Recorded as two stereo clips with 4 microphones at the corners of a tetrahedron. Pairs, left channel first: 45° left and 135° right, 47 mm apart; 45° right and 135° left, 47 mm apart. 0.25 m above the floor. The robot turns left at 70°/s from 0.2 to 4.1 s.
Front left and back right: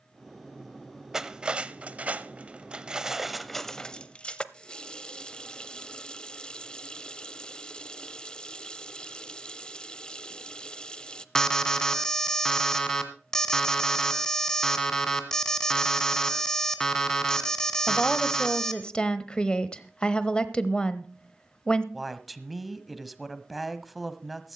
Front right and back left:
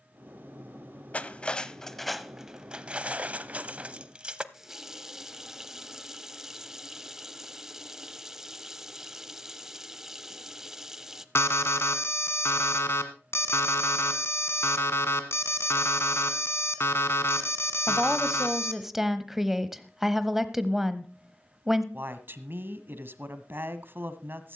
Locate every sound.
1.1 s cutlery clinking: 65° right, 0.6 m; by 4.4 s 90° left, 0.6 m
4.5 s a running tap: 75° left, 0.6 m
11.3 s an alarm: 30° right, 1.4 m
17.9 s a woman speaking: 65° left, 0.9 m
21.9 s a woman speaking: 140° left, 1.3 m